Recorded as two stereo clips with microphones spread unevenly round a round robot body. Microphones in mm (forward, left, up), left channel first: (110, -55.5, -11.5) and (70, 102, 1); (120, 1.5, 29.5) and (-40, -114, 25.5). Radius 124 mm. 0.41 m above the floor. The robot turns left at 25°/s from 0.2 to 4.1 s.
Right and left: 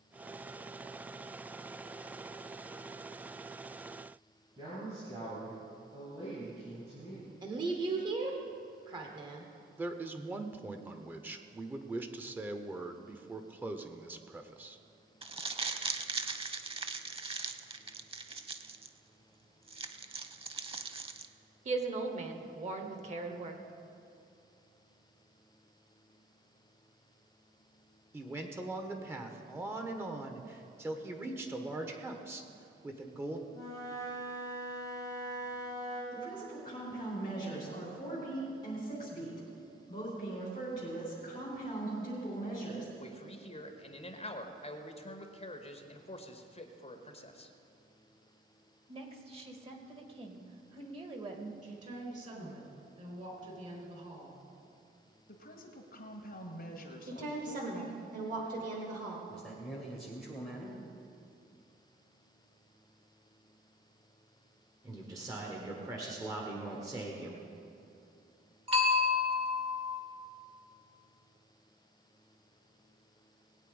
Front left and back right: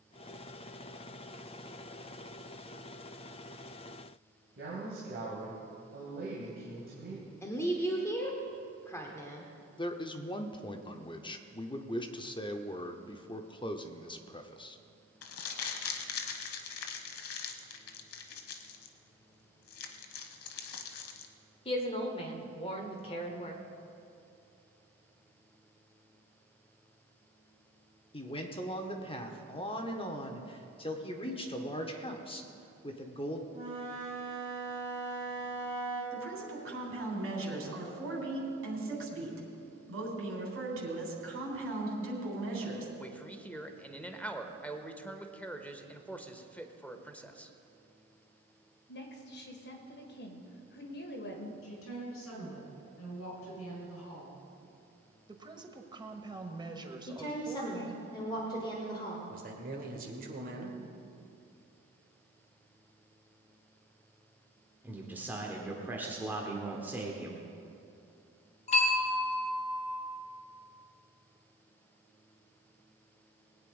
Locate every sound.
4.6 s a man speaking: 170° left, 2.5 m
7.4 s a woman speaking: 95° left, 1.1 m
9.8 s a man speaking: 30° left, 0.7 m
15.2 s crumpling: 45° left, 0.9 m
21.6 s a woman speaking: 85° left, 1.4 m
28.1 s a man speaking: 35° left, 1.2 m
33.5 s a flute: 140° left, 4 m
36.1 s a woman speaking: 150° right, 4 m
43.0 s a man speaking: 45° right, 1.2 m
48.9 s a woman speaking: 55° left, 1.9 m
51.6 s a woman speaking: 60° left, 5 m
55.3 s a woman speaking: 80° right, 1.7 m
57.1 s a woman speaking: 100° left, 1.6 m
59.3 s a man speaking: 165° right, 1.9 m
64.8 s a man speaking: 155° left, 1.4 m
68.7 s a bell: 70° left, 1.7 m